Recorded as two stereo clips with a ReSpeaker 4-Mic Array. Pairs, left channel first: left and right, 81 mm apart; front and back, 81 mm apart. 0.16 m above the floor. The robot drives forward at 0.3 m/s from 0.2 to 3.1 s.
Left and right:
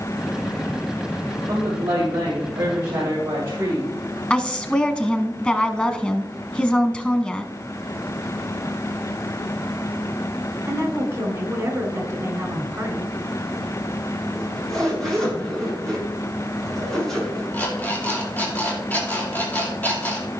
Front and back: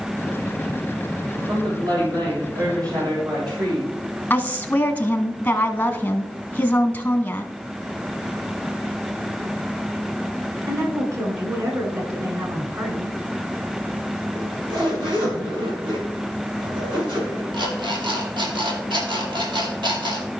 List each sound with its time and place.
1.5 s a woman speaking: 145° right, 5.5 m; by 3.9 s 150° right, 5.5 m
4.3 s a woman speaking: 40° left, 1.1 m
10.7 s a woman speaking: 140° right, 1.8 m
14.3 s a zipper: 175° left, 3.5 m
17.5 s an alarm clock: 160° left, 2 m